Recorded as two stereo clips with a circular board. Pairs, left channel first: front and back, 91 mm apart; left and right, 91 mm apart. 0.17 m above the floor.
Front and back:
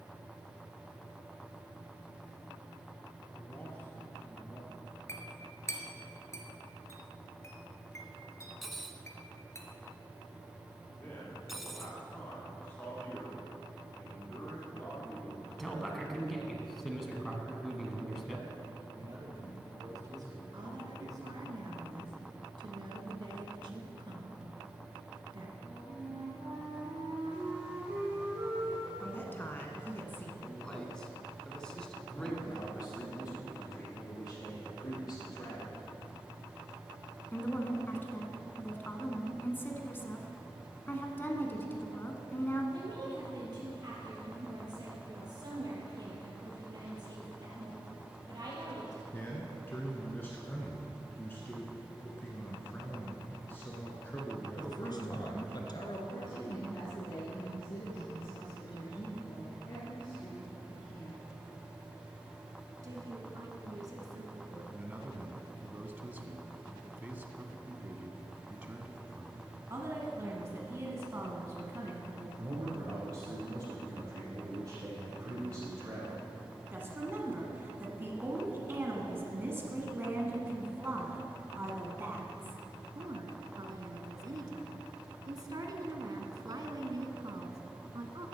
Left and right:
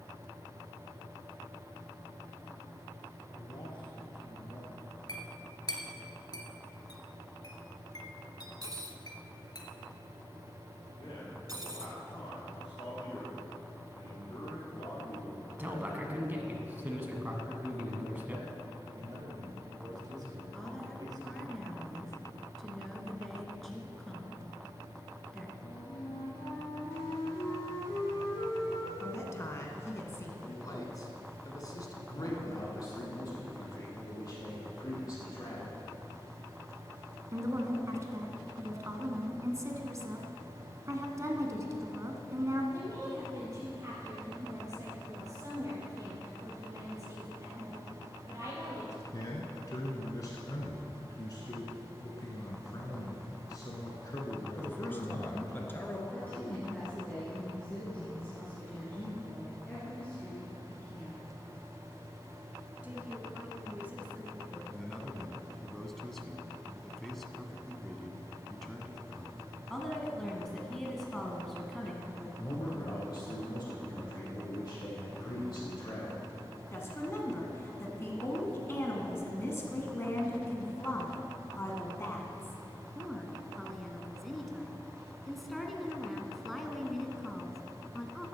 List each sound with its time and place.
3.4 s a man speaking: 70° left, 3.5 m
5.1 s a clink: 55° left, 1.9 m
8.6 s cutlery clinking: 90° right, 1.0 m
11.0 s a man speaking: 70° left, 4.5 m
15.5 s a man speaking: 85° right, 1.7 m
18.9 s a man speaking: 135° right, 3 m
20.5 s a woman speaking: straight behind, 2 m
25.6 s a flute: 125° left, 4 m
29.0 s a woman speaking: 55° left, 1.7 m
30.4 s a man speaking: 75° left, 2 m
32.1 s a man speaking: 45° left, 5.5 m
37.3 s a woman speaking: 55° right, 1.4 m
42.7 s a woman speaking: 140° right, 4.5 m
49.1 s a man speaking: 60° left, 1.6 m
54.5 s a man speaking: 25° left, 2 m
56.1 s a woman speaking: 20° left, 3 m
62.8 s a woman speaking: 150° right, 2 m
64.7 s a man speaking: 175° left, 1.1 m
69.7 s a woman speaking: 175° left, 1.4 m
72.4 s a man speaking: 135° left, 4.5 m
76.7 s a woman speaking: 130° left, 1.9 m
83.0 s a woman speaking: straight behind, 1.4 m